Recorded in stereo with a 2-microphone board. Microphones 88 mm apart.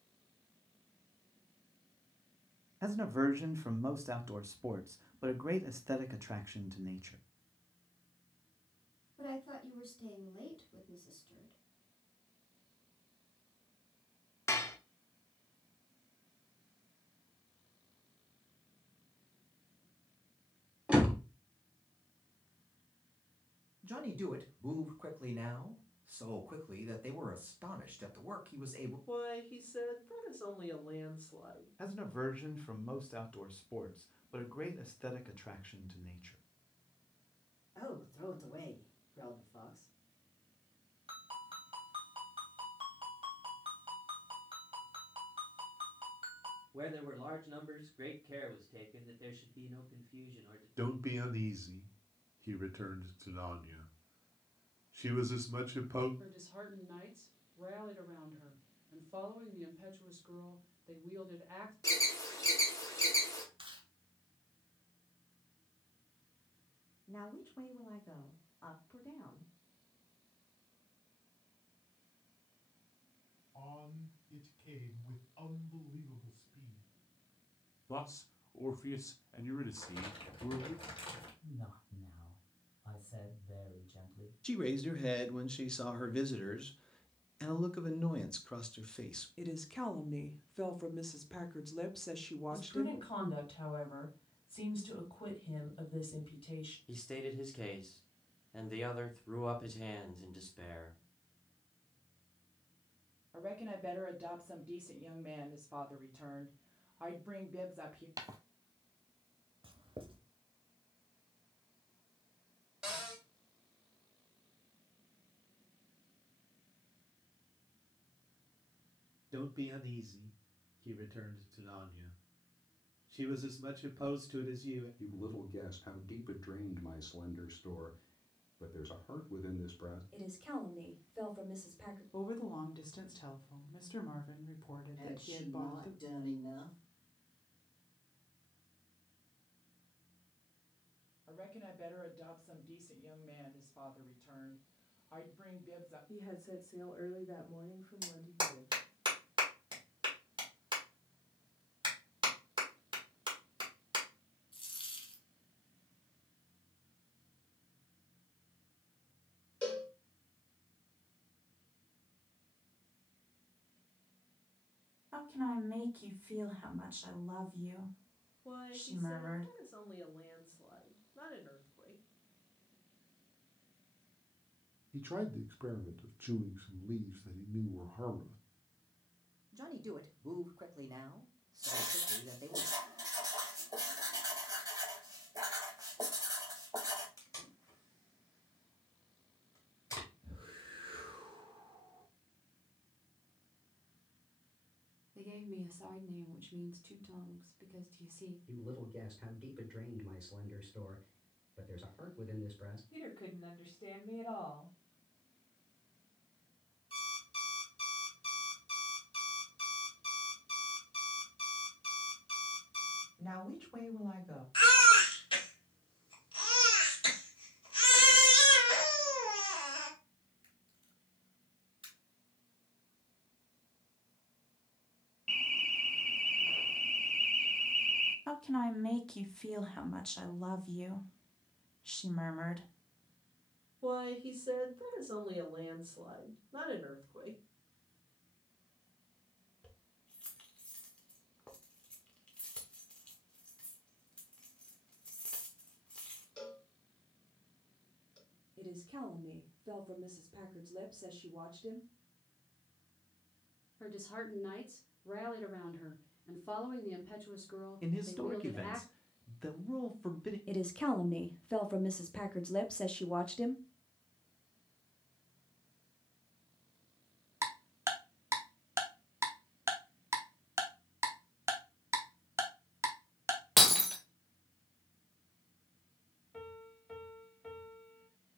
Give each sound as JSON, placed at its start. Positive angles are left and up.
{"t": 2.8, "sound": "a man speaking", "side_deg": -30, "distance_m": 0.6}
{"t": 9.2, "sound": "a woman speaking", "side_deg": 70, "distance_m": 3.0}
{"t": 14.5, "sound": "dishes clattering", "side_deg": 30, "distance_m": 0.6}
{"t": 20.9, "sound": "a door slam", "side_deg": -15, "distance_m": 1.4}
{"t": 23.8, "sound": "a man speaking", "side_deg": -20, "distance_m": 1.2}
{"t": 29.1, "sound": "a woman speaking", "side_deg": 15, "distance_m": 1.1}
{"t": 31.8, "sound": "a man speaking", "side_deg": 15, "distance_m": 1.0}
{"t": 37.8, "sound": "a man speaking", "side_deg": 35, "distance_m": 1.7}
{"t": 41.1, "sound": "a ringtone", "side_deg": -70, "distance_m": 2.5}
{"t": 46.7, "sound": "a man speaking", "side_deg": -40, "distance_m": 1.1}
{"t": 50.8, "sound": "a man speaking", "side_deg": -30, "distance_m": 0.8}
{"t": 56.2, "sound": "a woman speaking", "side_deg": -30, "distance_m": 2.0}
{"t": 61.8, "sound": "an alarm", "side_deg": 35, "distance_m": 1.1}
{"t": 63.6, "sound": "chewing", "side_deg": -70, "distance_m": 1.3}
{"t": 67.1, "sound": "a woman speaking", "side_deg": 25, "distance_m": 1.2}
{"t": 73.5, "sound": "a man speaking", "side_deg": 65, "distance_m": 3.0}
{"t": 77.9, "sound": "a man speaking", "side_deg": 35, "distance_m": 0.7}
{"t": 79.8, "sound": "crumpling", "side_deg": 75, "distance_m": 2.5}
{"t": 81.4, "sound": "a man speaking", "side_deg": 70, "distance_m": 3.0}
{"t": 84.4, "sound": "a man speaking", "side_deg": 10, "distance_m": 0.6}
{"t": 89.4, "sound": "a woman speaking", "side_deg": 5, "distance_m": 0.8}
{"t": 92.5, "sound": "a woman speaking", "side_deg": 75, "distance_m": 2.5}
{"t": 96.9, "sound": "a man speaking", "side_deg": 10, "distance_m": 1.1}
{"t": 103.3, "sound": "a woman speaking", "side_deg": -15, "distance_m": 0.9}
{"t": 108.2, "sound": "footsteps", "side_deg": -40, "distance_m": 0.7}
{"t": 109.6, "sound": "writing", "side_deg": -70, "distance_m": 0.7}
{"t": 112.8, "sound": "a cupboard door", "side_deg": -10, "distance_m": 2.5}
{"t": 119.3, "sound": "a man speaking", "side_deg": -35, "distance_m": 0.9}
{"t": 125.0, "sound": "a man speaking", "side_deg": 45, "distance_m": 1.2}
{"t": 130.1, "sound": "a woman speaking", "side_deg": -5, "distance_m": 2.5}
{"t": 132.1, "sound": "a woman speaking", "side_deg": 50, "distance_m": 1.0}
{"t": 135.0, "sound": "a man speaking", "side_deg": 60, "distance_m": 2.0}
{"t": 141.3, "sound": "a woman speaking", "side_deg": 10, "distance_m": 1.3}
{"t": 146.1, "sound": "a woman speaking", "side_deg": 35, "distance_m": 1.5}
{"t": 148.0, "sound": "a clap", "side_deg": -60, "distance_m": 1.8}
{"t": 154.5, "sound": "a dropped coin", "side_deg": 70, "distance_m": 1.1}
{"t": 159.6, "sound": "a cowbell", "side_deg": 15, "distance_m": 1.9}
{"t": 165.1, "sound": "a woman speaking", "side_deg": -20, "distance_m": 2.0}
{"t": 168.4, "sound": "a woman speaking", "side_deg": 20, "distance_m": 1.1}
{"t": 174.9, "sound": "a man speaking", "side_deg": -20, "distance_m": 1.0}
{"t": 179.5, "sound": "a man speaking", "side_deg": -40, "distance_m": 0.9}
{"t": 181.6, "sound": "writing", "side_deg": -40, "distance_m": 1.2}
{"t": 187.2, "sound": "tape being pulled", "side_deg": 35, "distance_m": 2.0}
{"t": 190.2, "sound": "a whoosh", "side_deg": -70, "distance_m": 1.6}
{"t": 195.2, "sound": "a woman speaking", "side_deg": -20, "distance_m": 1.3}
{"t": 198.5, "sound": "a man speaking", "side_deg": -5, "distance_m": 2.5}
{"t": 202.9, "sound": "a woman speaking", "side_deg": 60, "distance_m": 1.8}
{"t": 206.9, "sound": "an alarm clock", "side_deg": 80, "distance_m": 2.5}
{"t": 213.2, "sound": "a woman speaking", "side_deg": 15, "distance_m": 2.5}
{"t": 214.5, "sound": "a baby crying", "side_deg": 70, "distance_m": 2.5}
{"t": 220.4, "sound": "a camera shutter", "side_deg": -70, "distance_m": 3.0}
{"t": 225.3, "sound": "an alarm", "side_deg": 5, "distance_m": 0.5}
{"t": 228.3, "sound": "a woman speaking", "side_deg": 5, "distance_m": 0.8}
{"t": 233.8, "sound": "a woman speaking", "side_deg": -65, "distance_m": 2.0}
{"t": 239.6, "sound": "keys jangling", "side_deg": 10, "distance_m": 1.2}
{"t": 246.4, "sound": "a cowbell", "side_deg": 10, "distance_m": 2.0}
{"t": 248.6, "sound": "a woman speaking", "side_deg": -55, "distance_m": 1.0}
{"t": 253.8, "sound": "a woman speaking", "side_deg": 20, "distance_m": 1.0}
{"t": 257.8, "sound": "a man speaking", "side_deg": 5, "distance_m": 0.7}
{"t": 260.5, "sound": "a woman speaking", "side_deg": 10, "distance_m": 0.7}
{"t": 267.4, "sound": "ticking", "side_deg": -30, "distance_m": 0.8}
{"t": 273.6, "sound": "breaking glass", "side_deg": 0, "distance_m": 0.7}
{"t": 276.3, "sound": "a piano", "side_deg": 5, "distance_m": 1.4}